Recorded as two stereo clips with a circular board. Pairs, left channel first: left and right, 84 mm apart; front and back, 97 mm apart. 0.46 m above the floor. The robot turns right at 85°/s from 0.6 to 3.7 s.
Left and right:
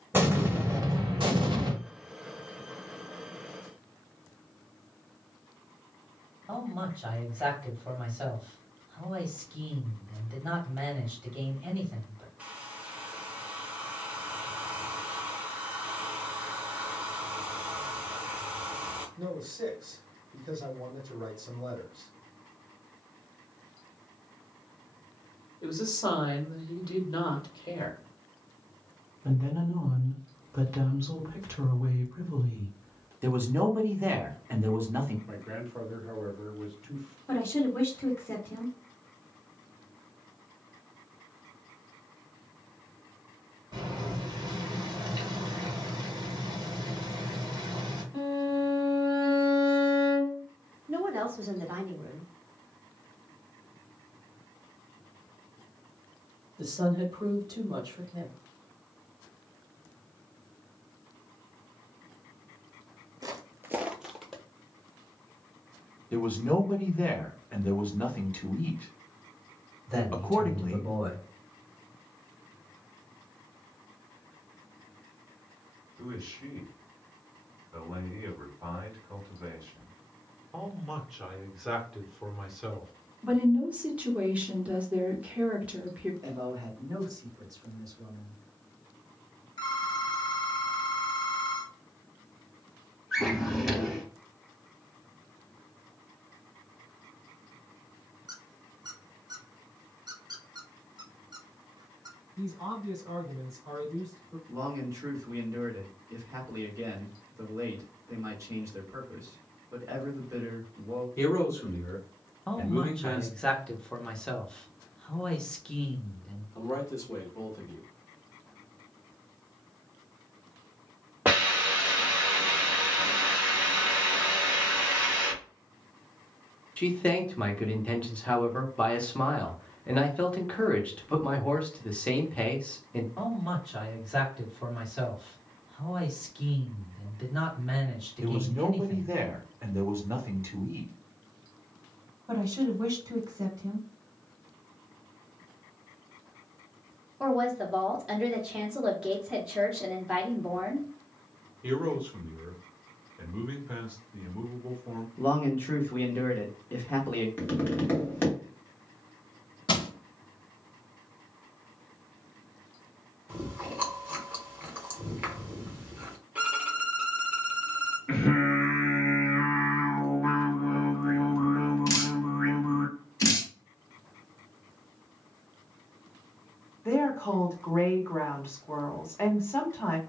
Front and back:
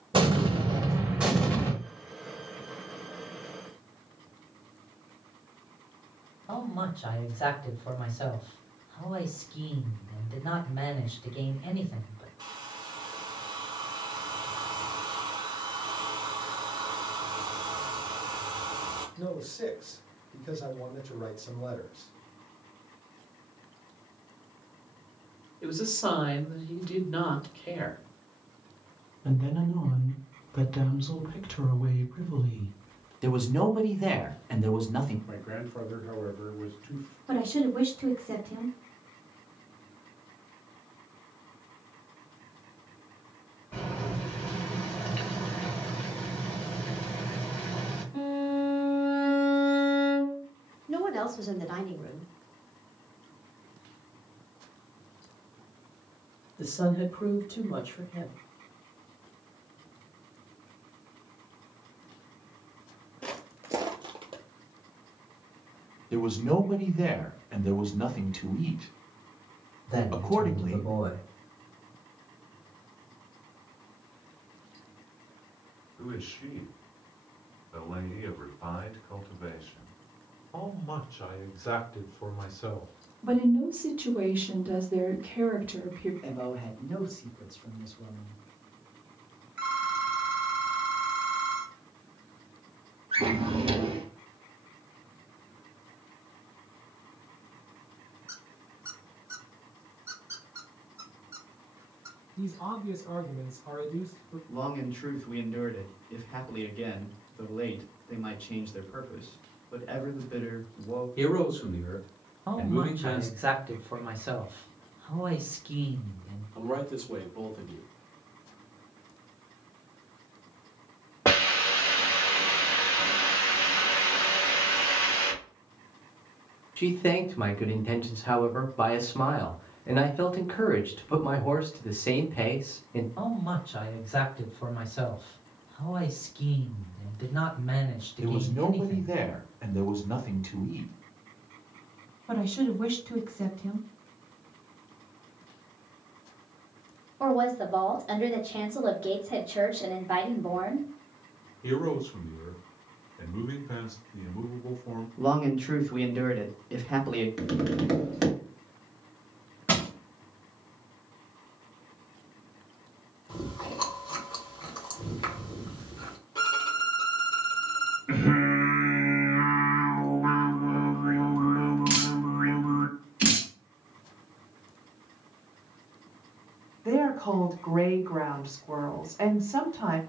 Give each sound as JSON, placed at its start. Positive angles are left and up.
{"t": 0.1, "sound": "an explosion", "azimuth_deg": -155, "distance_m": 0.9}
{"t": 6.5, "sound": "a man speaking", "azimuth_deg": -35, "distance_m": 1.8}
{"t": 12.4, "sound": "a hair dryer", "azimuth_deg": -160, "distance_m": 0.9}
{"t": 19.2, "sound": "a man speaking", "azimuth_deg": -85, "distance_m": 1.7}
{"t": 25.6, "sound": "a woman speaking", "azimuth_deg": 80, "distance_m": 1.2}
{"t": 29.2, "sound": "a woman speaking", "azimuth_deg": -110, "distance_m": 1.3}
{"t": 33.2, "sound": "a man speaking", "azimuth_deg": -105, "distance_m": 0.7}
{"t": 35.3, "sound": "a man speaking", "azimuth_deg": -10, "distance_m": 1.1}
{"t": 37.3, "sound": "a woman speaking", "azimuth_deg": 125, "distance_m": 1.3}
{"t": 43.7, "sound": "boiling", "azimuth_deg": -70, "distance_m": 1.8}
{"t": 48.1, "sound": "a violin", "azimuth_deg": -25, "distance_m": 1.9}
{"t": 50.9, "sound": "a woman speaking", "azimuth_deg": -95, "distance_m": 0.9}
{"t": 56.6, "sound": "a woman speaking", "azimuth_deg": -60, "distance_m": 1.5}
{"t": 63.2, "sound": "footsteps", "azimuth_deg": -70, "distance_m": 0.6}
{"t": 66.1, "sound": "a man speaking", "azimuth_deg": 115, "distance_m": 0.7}
{"t": 69.9, "sound": "a man speaking", "azimuth_deg": -20, "distance_m": 1.6}
{"t": 76.0, "sound": "a man speaking", "azimuth_deg": -95, "distance_m": 1.7}
{"t": 80.5, "sound": "a man speaking", "azimuth_deg": -5, "distance_m": 1.1}
{"t": 83.2, "sound": "a woman speaking", "azimuth_deg": -140, "distance_m": 0.9}
{"t": 86.2, "sound": "a man speaking", "azimuth_deg": -90, "distance_m": 1.7}
{"t": 89.6, "sound": "a phone ringing", "azimuth_deg": 105, "distance_m": 1.3}
{"t": 93.1, "sound": "a drawer", "azimuth_deg": 180, "distance_m": 1.0}
{"t": 98.3, "sound": "a squeak", "azimuth_deg": -120, "distance_m": 0.7}
{"t": 102.4, "sound": "a man speaking", "azimuth_deg": -50, "distance_m": 2.0}
{"t": 104.5, "sound": "a man speaking", "azimuth_deg": -65, "distance_m": 1.3}
{"t": 111.2, "sound": "a man speaking", "azimuth_deg": 55, "distance_m": 1.5}
{"t": 112.5, "sound": "a man speaking", "azimuth_deg": 155, "distance_m": 0.7}
{"t": 116.5, "sound": "a man speaking", "azimuth_deg": 105, "distance_m": 0.8}
{"t": 121.2, "sound": "a hiss", "azimuth_deg": -40, "distance_m": 1.3}
{"t": 126.8, "sound": "a man speaking", "azimuth_deg": 35, "distance_m": 0.7}
{"t": 133.2, "sound": "a man speaking", "azimuth_deg": -5, "distance_m": 1.3}
{"t": 138.2, "sound": "a man speaking", "azimuth_deg": -130, "distance_m": 0.9}
{"t": 142.3, "sound": "a woman speaking", "azimuth_deg": -55, "distance_m": 1.8}
{"t": 147.2, "sound": "a woman speaking", "azimuth_deg": -155, "distance_m": 0.9}
{"t": 151.6, "sound": "a man speaking", "azimuth_deg": -30, "distance_m": 1.2}
{"t": 155.2, "sound": "a man speaking", "azimuth_deg": 110, "distance_m": 0.9}
{"t": 157.4, "sound": "tapping", "azimuth_deg": 90, "distance_m": 1.1}
{"t": 159.7, "sound": "crushing", "azimuth_deg": 70, "distance_m": 0.7}
{"t": 163.3, "sound": "chewing", "azimuth_deg": -25, "distance_m": 1.1}
{"t": 166.3, "sound": "a violin", "azimuth_deg": -20, "distance_m": 0.7}
{"t": 168.1, "sound": "singing", "azimuth_deg": 150, "distance_m": 1.1}
{"t": 171.9, "sound": "dripping", "azimuth_deg": 110, "distance_m": 0.9}
{"t": 176.8, "sound": "a woman speaking", "azimuth_deg": 135, "distance_m": 1.0}